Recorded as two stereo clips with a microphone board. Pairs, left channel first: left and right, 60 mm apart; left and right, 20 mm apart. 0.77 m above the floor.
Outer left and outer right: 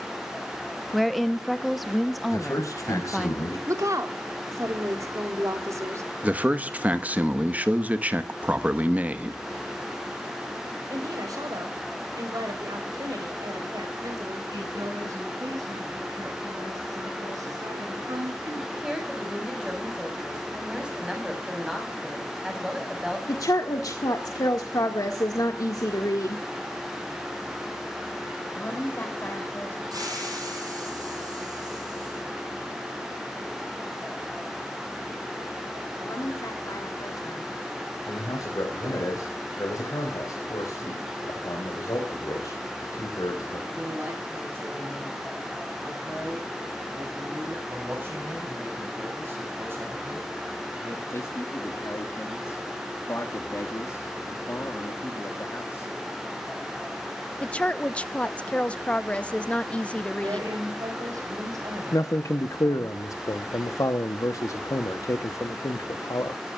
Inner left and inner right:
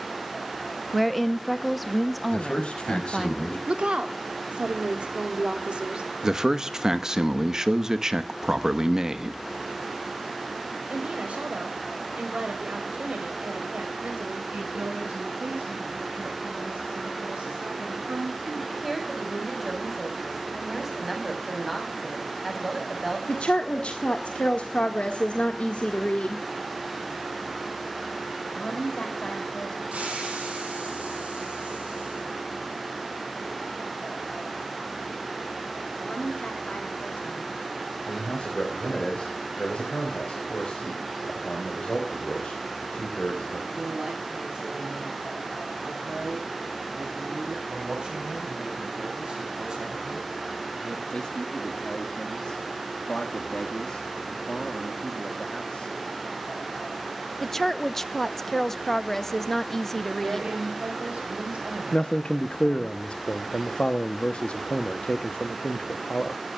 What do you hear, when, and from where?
0.9 s a woman speaking: centre (ahead or behind), 0.7 m
2.3 s a man speaking: 55° left (ahead or behind), 6 m
3.7 s a woman speaking: 55° right (ahead or behind), 2 m
6.2 s a man speaking: 25° right (ahead or behind), 1.0 m
10.9 s a woman speaking: 65° right (ahead or behind), 4 m
14.5 s a woman speaking: 65° right (ahead or behind), 10 m
18.7 s a woman speaking: 15° right (ahead or behind), 5.5 m
23.3 s a woman speaking: 70° left (ahead or behind), 1.6 m
28.6 s a woman speaking: 25° left (ahead or behind), 5.5 m
29.9 s a hiss: 80° right, 9.5 m
36.0 s a woman speaking: 65° left (ahead or behind), 4 m
38.1 s a man speaking: 60° left (ahead or behind), 4.5 m
43.7 s a man speaking: 25° right (ahead or behind), 7.5 m
47.7 s a man speaking: 35° right (ahead or behind), 6 m
51.1 s a man speaking: 40° left (ahead or behind), 1.6 m
57.4 s a woman speaking: 20° left (ahead or behind), 0.6 m
60.2 s a woman speaking: 65° right (ahead or behind), 5 m
61.9 s a man speaking: 55° left (ahead or behind), 0.8 m